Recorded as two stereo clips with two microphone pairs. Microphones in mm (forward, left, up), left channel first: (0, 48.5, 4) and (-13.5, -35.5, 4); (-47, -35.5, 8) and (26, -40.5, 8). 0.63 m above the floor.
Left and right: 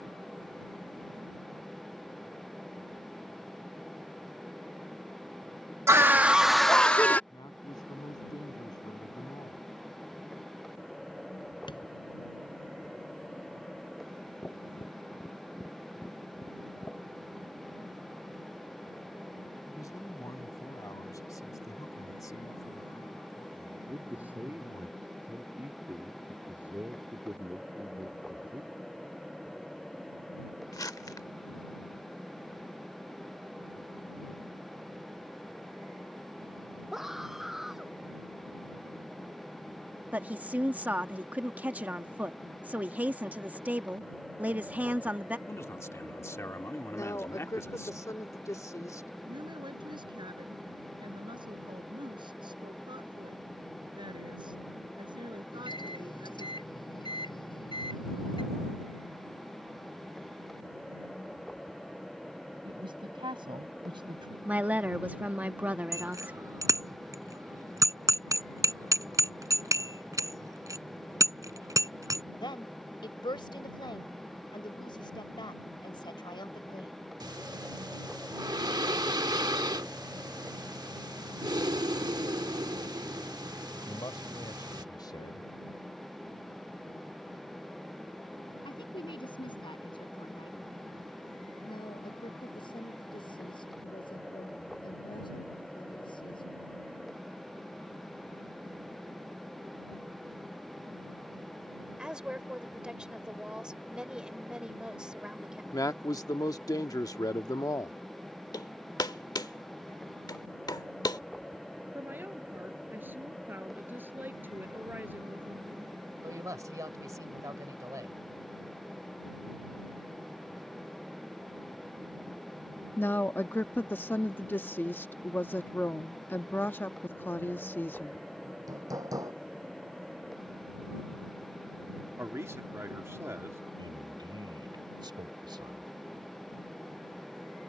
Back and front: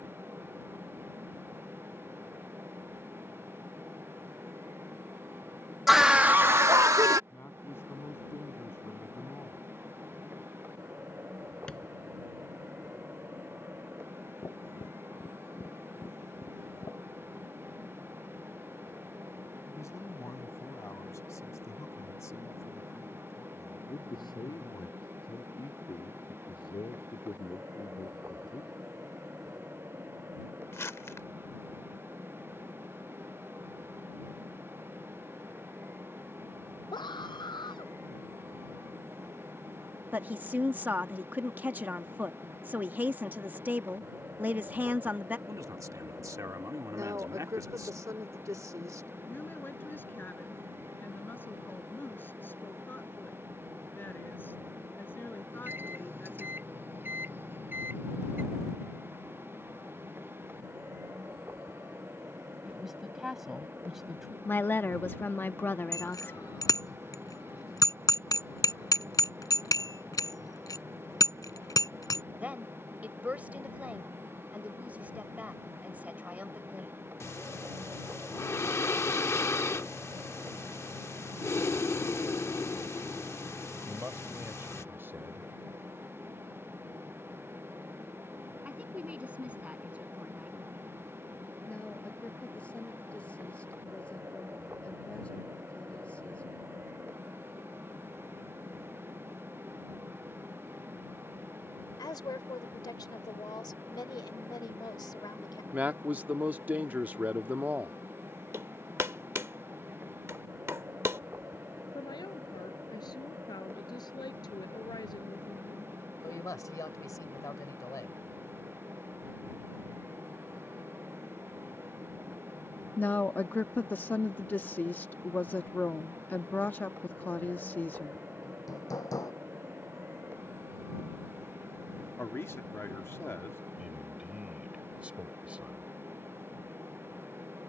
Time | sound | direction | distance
5.9 | a scream | 90° right | ?
7.3 | a man speaking | 120° left | ?
11.7 | tapping | 100° left | ?
14.4 | tapping | 145° left | ?
19.7 | a man speaking | 130° left | ?
23.9 | a man speaking | 170° right | ?
30.7 | crumpling | 125° left | ?
36.9 | a scream | 175° left | ?
40.1 | a woman speaking | 45° right | ?
45.5 | a man speaking | 30° left | ?
46.9 | a woman speaking | 35° left | ?
49.3 | a woman speaking | 120° right | ?
55.5 | a microwave | 60° left | ?
62.6 | a woman speaking | 90° right | ?
64.5 | a woman speaking | 155° right | ?
65.9 | a bicycle bell | 150° right | ?
72.4 | a woman speaking | 65° left | ?
77.2 | breathing | 135° right | ?
83.8 | a man speaking | 50° left | ?
88.7 | a woman speaking | 65° left | ?
91.7 | a woman speaking | 105° left | ?
102.0 | a woman speaking | straight behind | ?
105.7 | a man speaking | 55° left | ?
108.5 | hammering | 50° left | ?
112.0 | a woman speaking | 165° right | ?
116.2 | a man speaking | 145° right | ?
123.0 | a woman speaking | 130° left | ?
128.4 | hammering | 145° right | ?
132.2 | a man speaking | 145° right | ?
133.8 | a man speaking | 75° right | ?